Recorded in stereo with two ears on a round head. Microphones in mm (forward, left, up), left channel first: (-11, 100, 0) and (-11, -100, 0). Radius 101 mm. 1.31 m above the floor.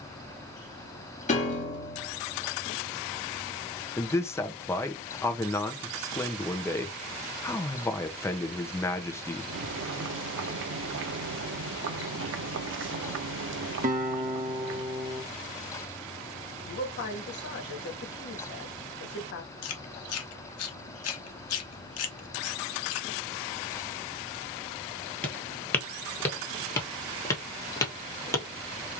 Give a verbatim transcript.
And this Sapphite, Avenant exclaimed one day, "How have I offended his Majesty?" You will find massages at the King's Head if you have.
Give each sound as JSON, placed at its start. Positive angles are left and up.
{"t": 1.3, "sound": "a piano", "side_deg": 35, "distance_m": 1.5}
{"t": 4.0, "sound": "a man speaking", "side_deg": 10, "distance_m": 0.8}
{"t": 9.5, "sound": "boiling", "side_deg": -55, "distance_m": 0.6}
{"t": 13.8, "sound": "a guitar", "side_deg": -35, "distance_m": 1.1}
{"t": 16.6, "sound": "a man speaking", "side_deg": 55, "distance_m": 1.5}
{"t": 19.6, "sound": "chewing", "side_deg": 75, "distance_m": 1.0}
{"t": 25.2, "sound": "footsteps", "side_deg": 10, "distance_m": 1.4}